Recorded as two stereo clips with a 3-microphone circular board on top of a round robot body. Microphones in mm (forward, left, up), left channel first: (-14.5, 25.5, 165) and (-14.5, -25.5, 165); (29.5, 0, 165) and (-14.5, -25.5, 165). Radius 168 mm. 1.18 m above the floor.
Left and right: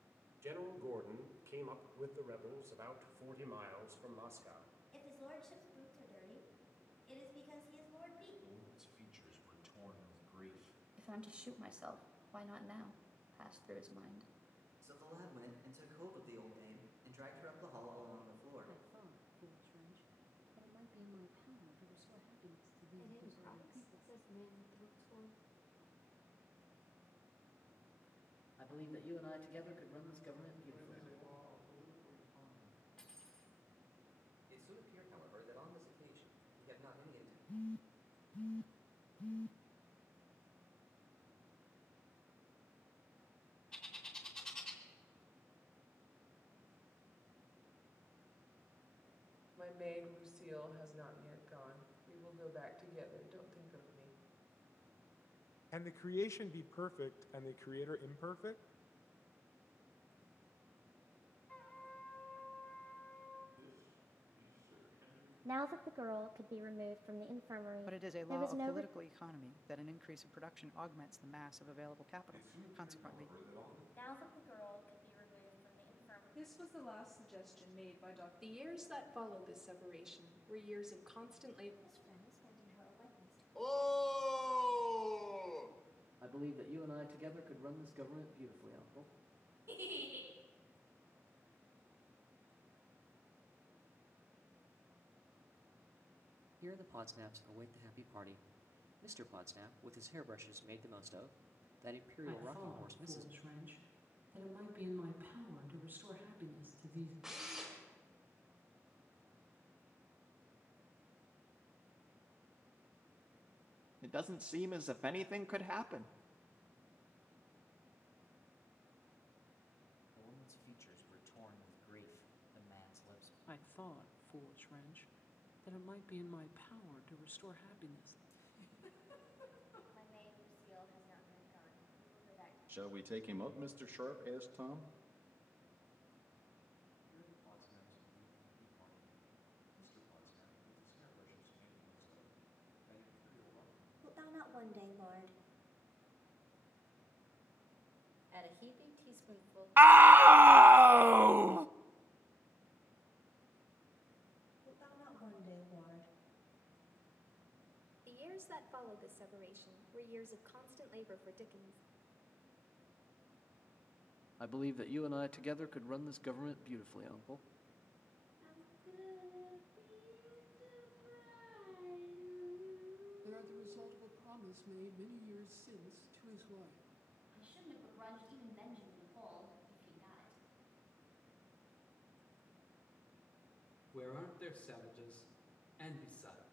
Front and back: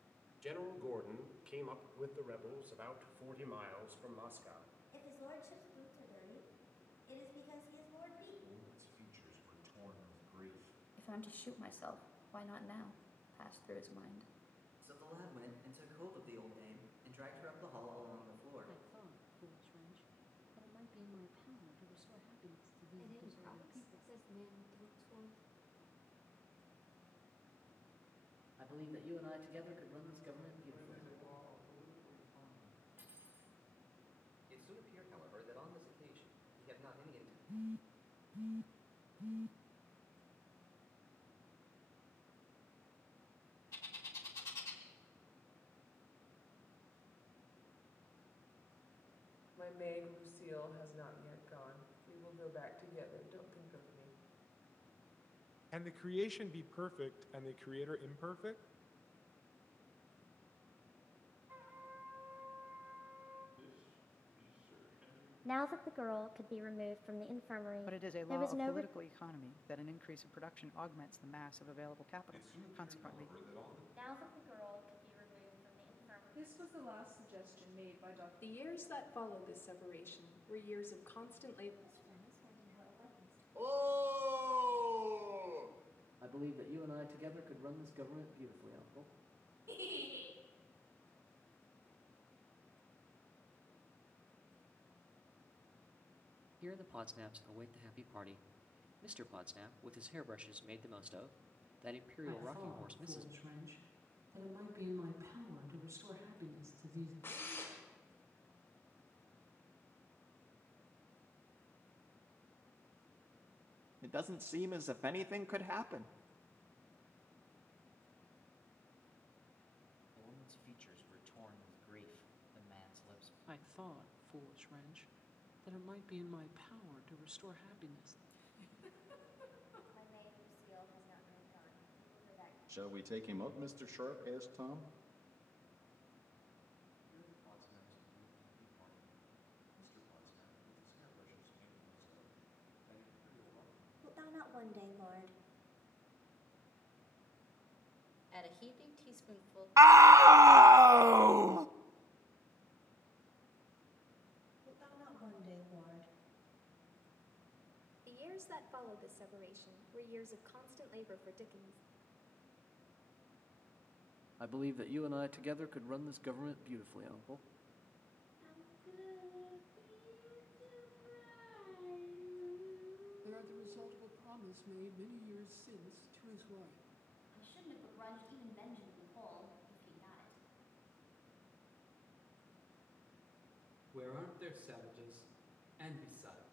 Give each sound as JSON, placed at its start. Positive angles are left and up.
{"t": 0.4, "sound": "a man speaking", "azimuth_deg": -65, "distance_m": 2.5}
{"t": 4.9, "sound": "a woman speaking", "azimuth_deg": 15, "distance_m": 7.0}
{"t": 8.4, "sound": "a man speaking", "azimuth_deg": -165, "distance_m": 7.0}
{"t": 11.0, "sound": "a woman speaking", "azimuth_deg": -20, "distance_m": 2.5}
{"t": 14.8, "sound": "a man speaking", "azimuth_deg": -105, "distance_m": 6.0}
{"t": 18.7, "sound": "a woman speaking", "azimuth_deg": -80, "distance_m": 1.3}
{"t": 23.0, "sound": "a woman speaking", "azimuth_deg": 115, "distance_m": 1.8}
{"t": 28.6, "sound": "a man speaking", "azimuth_deg": 150, "distance_m": 6.0}
{"t": 30.7, "sound": "a man speaking", "azimuth_deg": 10, "distance_m": 6.0}
{"t": 33.0, "sound": "cutlery clinking", "azimuth_deg": 170, "distance_m": 3.5}
{"t": 34.5, "sound": "a man speaking", "azimuth_deg": -90, "distance_m": 4.0}
{"t": 37.5, "sound": "a phone buzzing", "azimuth_deg": 155, "distance_m": 0.6}
{"t": 43.7, "sound": "a bird", "azimuth_deg": 20, "distance_m": 2.5}
{"t": 49.6, "sound": "a woman speaking", "azimuth_deg": -10, "distance_m": 3.0}
{"t": 55.7, "sound": "a man speaking", "azimuth_deg": 120, "distance_m": 0.5}
{"t": 61.5, "sound": "a trumpet", "azimuth_deg": 160, "distance_m": 6.5}
{"t": 63.6, "sound": "a man speaking", "azimuth_deg": -80, "distance_m": 8.0}
{"t": 65.5, "sound": "a woman speaking", "azimuth_deg": -65, "distance_m": 0.5}
{"t": 67.9, "sound": "a man speaking", "azimuth_deg": -10, "distance_m": 0.6}
{"t": 72.3, "sound": "a man speaking", "azimuth_deg": -60, "distance_m": 5.5}
{"t": 73.9, "sound": "a woman speaking", "azimuth_deg": 145, "distance_m": 4.0}
{"t": 76.3, "sound": "a woman speaking", "azimuth_deg": 175, "distance_m": 2.0}
{"t": 78.4, "sound": "a woman speaking", "azimuth_deg": -10, "distance_m": 2.5}
{"t": 81.8, "sound": "a woman speaking", "azimuth_deg": 180, "distance_m": 5.5}
{"t": 83.5, "sound": "a shout", "azimuth_deg": 175, "distance_m": 2.5}
{"t": 86.2, "sound": "a man speaking", "azimuth_deg": -135, "distance_m": 1.6}
{"t": 89.7, "sound": "a giggle", "azimuth_deg": -120, "distance_m": 9.0}
{"t": 96.6, "sound": "a man speaking", "azimuth_deg": -85, "distance_m": 1.1}
{"t": 102.2, "sound": "a woman speaking", "azimuth_deg": -135, "distance_m": 8.5}
{"t": 107.2, "sound": "a drill", "azimuth_deg": -5, "distance_m": 6.0}
{"t": 114.0, "sound": "a man speaking", "azimuth_deg": -140, "distance_m": 0.8}
{"t": 120.2, "sound": "a man speaking", "azimuth_deg": 95, "distance_m": 3.0}
{"t": 123.5, "sound": "a woman speaking", "azimuth_deg": 140, "distance_m": 1.1}
{"t": 128.3, "sound": "a giggle", "azimuth_deg": 80, "distance_m": 6.0}
{"t": 129.9, "sound": "a woman speaking", "azimuth_deg": 25, "distance_m": 4.5}
{"t": 132.7, "sound": "a man speaking", "azimuth_deg": -135, "distance_m": 1.1}
{"t": 137.1, "sound": "a man speaking", "azimuth_deg": 60, "distance_m": 6.0}
{"t": 144.0, "sound": "a woman speaking", "azimuth_deg": -120, "distance_m": 2.0}
{"t": 148.3, "sound": "a woman speaking", "azimuth_deg": -45, "distance_m": 2.5}
{"t": 149.8, "sound": "a scream", "azimuth_deg": -135, "distance_m": 0.6}
{"t": 154.7, "sound": "a woman speaking", "azimuth_deg": 115, "distance_m": 5.5}
{"t": 158.1, "sound": "a woman speaking", "azimuth_deg": -125, "distance_m": 2.0}
{"t": 164.4, "sound": "a man speaking", "azimuth_deg": 160, "distance_m": 0.9}
{"t": 168.4, "sound": "singing", "azimuth_deg": -40, "distance_m": 1.0}
{"t": 173.2, "sound": "a woman speaking", "azimuth_deg": -115, "distance_m": 1.7}
{"t": 177.3, "sound": "a woman speaking", "azimuth_deg": -20, "distance_m": 8.0}
{"t": 183.9, "sound": "a man speaking", "azimuth_deg": 155, "distance_m": 3.0}